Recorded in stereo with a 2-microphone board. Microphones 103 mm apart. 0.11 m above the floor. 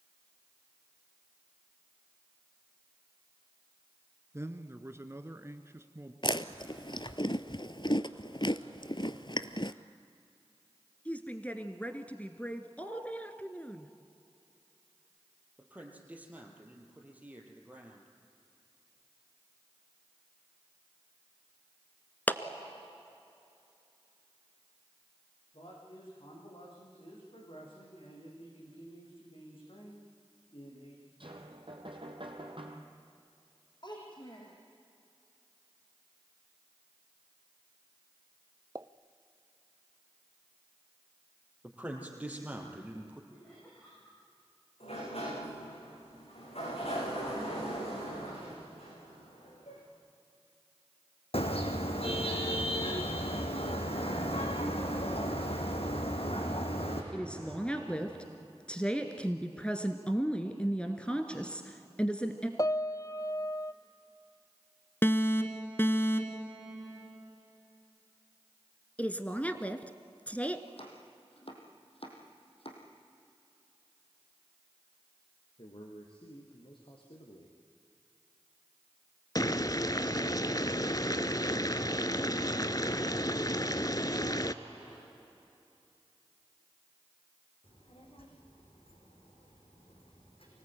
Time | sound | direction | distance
4.3 | a man speaking | 25° right (ahead or behind) | 1.2 m
6.2 | chewing | 50° left (ahead or behind) | 0.6 m
11.1 | a woman speaking | 15° left (ahead or behind) | 1.5 m
15.6 | a man speaking | 15° right (ahead or behind) | 3.5 m
22.3 | a clap | 20° left (ahead or behind) | 0.9 m
25.5 | a man speaking | 60° left (ahead or behind) | 8 m
31.2 | knocking | 55° right (ahead or behind) | 2.5 m
33.8 | a child speaking | 45° left (ahead or behind) | 4.5 m
38.8 | a pop | 40° right (ahead or behind) | 0.7 m
41.6 | a man speaking | 15° right (ahead or behind) | 4 m
43.3 | laughter | 15° left (ahead or behind) | 8.5 m
44.8 | a sliding door | 70° left (ahead or behind) | 9.5 m
51.3 | a car horn | 70° left (ahead or behind) | 2.5 m
57.1 | a woman speaking | 10° left (ahead or behind) | 1.3 m
62.6 | a piano | 35° left (ahead or behind) | 0.7 m
65.0 | an alarm | 20° left (ahead or behind) | 1.3 m
69.0 | a woman speaking | 15° left (ahead or behind) | 1.2 m
70.7 | chopping | 70° left (ahead or behind) | 3.5 m
75.6 | a man speaking | 60° left (ahead or behind) | 3 m
79.3 | boiling | 40° left (ahead or behind) | 0.7 m
87.6 | a child speaking | 60° left (ahead or behind) | 5.5 m